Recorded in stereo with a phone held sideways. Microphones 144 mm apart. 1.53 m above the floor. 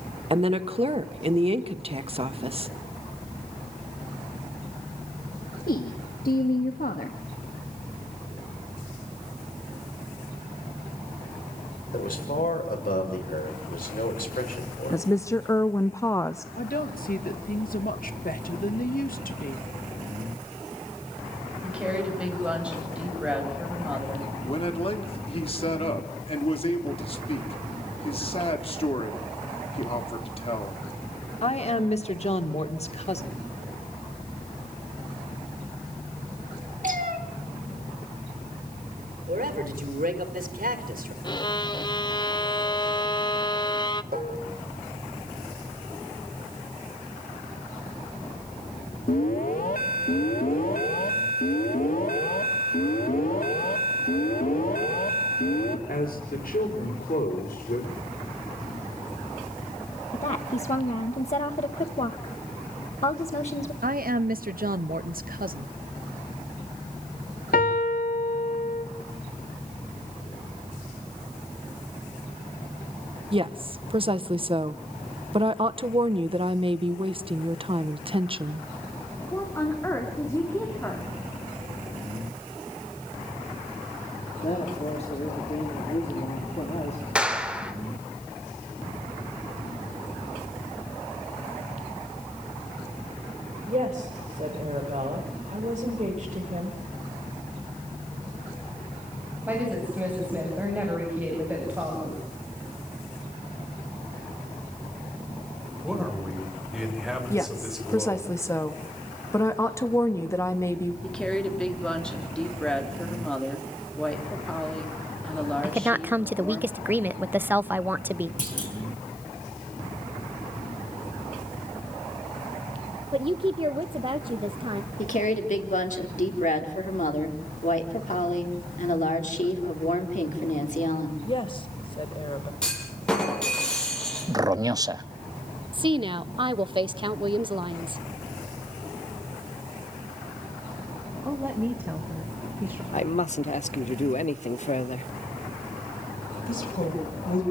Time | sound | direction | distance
0.3 | a woman speaking | 40° right (ahead or behind) | 1.3 m
5.7 | a woman speaking | 80° left | 2.5 m
11.9 | a man speaking | 75° left (ahead or behind) | 6.5 m
14.9 | a woman speaking | 20° left (ahead or behind) | 0.6 m
16.6 | a woman speaking | 75° left (ahead or behind) | 2 m
21.6 | a woman speaking | 5° right (ahead or behind) | 9 m
24.4 | a man speaking | 40° left (ahead or behind) | 3.5 m
31.4 | a woman speaking | 45° left (ahead or behind) | 2 m
36.8 | a cat meowing | 60° right (ahead or behind) | 3 m
39.3 | a man speaking | 80° right | 5 m
41.2 | a violin | 30° left (ahead or behind) | 0.7 m
44.1 | dishes clattering | 80° right | 2.5 m
49.1 | an alarm | 75° left (ahead or behind) | 3.5 m
55.9 | a man speaking | 80° left | 5 m
60.1 | a woman speaking | 50° left (ahead or behind) | 1.5 m
63.8 | a woman speaking | 80° right | 0.8 m
67.5 | a piano | 80° left | 3.5 m
73.3 | a woman speaking | 40° right (ahead or behind) | 1.0 m
79.3 | a woman speaking | 20° left (ahead or behind) | 4 m
84.4 | a man speaking | 45° left (ahead or behind) | 4 m
87.2 | a clap | 5° right (ahead or behind) | 4 m
93.7 | a woman speaking | 45° right (ahead or behind) | 6 m
99.5 | a woman speaking | 10° right (ahead or behind) | 8.5 m
105.8 | a man speaking | centre (ahead or behind) | 7 m
107.3 | a woman speaking | 20° left (ahead or behind) | 1.9 m
111.0 | a woman speaking | 5° left (ahead or behind) | 3.5 m
115.6 | a woman speaking | 15° right (ahead or behind) | 0.8 m
118.4 | a clunk | 60° left (ahead or behind) | 6.5 m
123.1 | a woman speaking | 35° right (ahead or behind) | 1.0 m
125.0 | a woman speaking | 55° left (ahead or behind) | 4 m
131.2 | a woman speaking | 35° left (ahead or behind) | 2 m
132.6 | a clunk | 5° left (ahead or behind) | 8.5 m
134.3 | a man speaking | 25° right (ahead or behind) | 0.5 m
135.7 | a woman speaking | 35° right (ahead or behind) | 0.8 m
141.2 | a woman speaking | 15° right (ahead or behind) | 2 m
142.9 | a man speaking | 55° left (ahead or behind) | 0.7 m
146.5 | a woman speaking | 70° left (ahead or behind) | 9.5 m